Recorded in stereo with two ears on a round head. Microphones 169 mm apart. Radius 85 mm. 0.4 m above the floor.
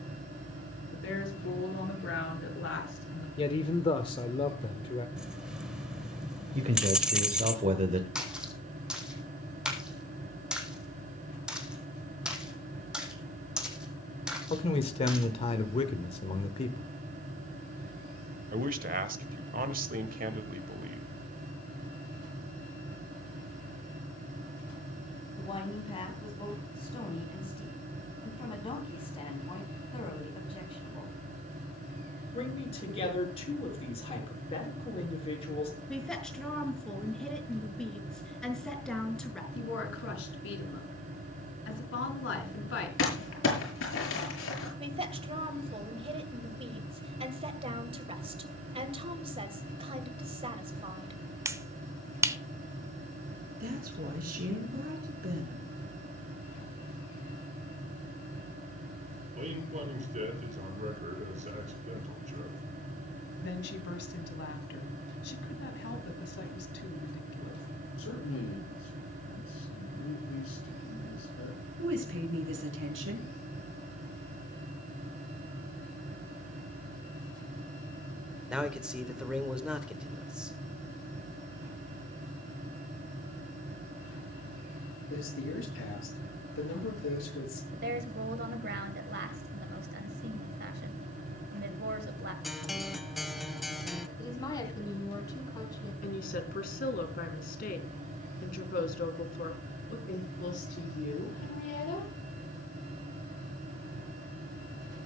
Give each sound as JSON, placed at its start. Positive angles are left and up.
{"t": 0.9, "sound": "a woman speaking", "side_deg": 75, "distance_m": 7.5}
{"t": 3.4, "sound": "a man speaking", "side_deg": 30, "distance_m": 1.2}
{"t": 5.2, "sound": "keys jangling", "side_deg": -5, "distance_m": 1.1}
{"t": 6.5, "sound": "a man speaking", "side_deg": -40, "distance_m": 1.4}
{"t": 8.2, "sound": "a splash", "side_deg": -5, "distance_m": 2.5}
{"t": 14.5, "sound": "a man speaking", "side_deg": 30, "distance_m": 1.2}
{"t": 18.5, "sound": "a man speaking", "side_deg": -45, "distance_m": 1.4}
{"t": 25.4, "sound": "a woman speaking", "side_deg": 30, "distance_m": 3.5}
{"t": 32.3, "sound": "a man speaking", "side_deg": 30, "distance_m": 7.0}
{"t": 35.9, "sound": "a woman speaking", "side_deg": 5, "distance_m": 5.0}
{"t": 39.5, "sound": "a woman speaking", "side_deg": 70, "distance_m": 5.0}
{"t": 43.0, "sound": "crumpling", "side_deg": 85, "distance_m": 7.0}
{"t": 44.8, "sound": "a woman speaking", "side_deg": -30, "distance_m": 2.5}
{"t": 51.5, "sound": "a finger snap", "side_deg": -15, "distance_m": 0.6}
{"t": 53.6, "sound": "a woman speaking", "side_deg": -45, "distance_m": 6.0}
{"t": 59.4, "sound": "a man speaking", "side_deg": -40, "distance_m": 5.5}
{"t": 63.4, "sound": "a woman speaking", "side_deg": 60, "distance_m": 3.5}
{"t": 68.0, "sound": "a man speaking", "side_deg": 85, "distance_m": 9.5}
{"t": 71.8, "sound": "a woman speaking", "side_deg": -75, "distance_m": 5.0}
{"t": 78.5, "sound": "a man speaking", "side_deg": -5, "distance_m": 1.6}
{"t": 85.1, "sound": "a man speaking", "side_deg": 80, "distance_m": 8.5}
{"t": 87.7, "sound": "a woman speaking", "side_deg": -60, "distance_m": 2.5}
{"t": 92.4, "sound": "a guitar", "side_deg": 0, "distance_m": 0.9}
{"t": 94.2, "sound": "a woman speaking", "side_deg": 20, "distance_m": 3.0}
{"t": 96.0, "sound": "a woman speaking", "side_deg": 45, "distance_m": 3.5}
{"t": 100.1, "sound": "a woman speaking", "side_deg": 45, "distance_m": 9.5}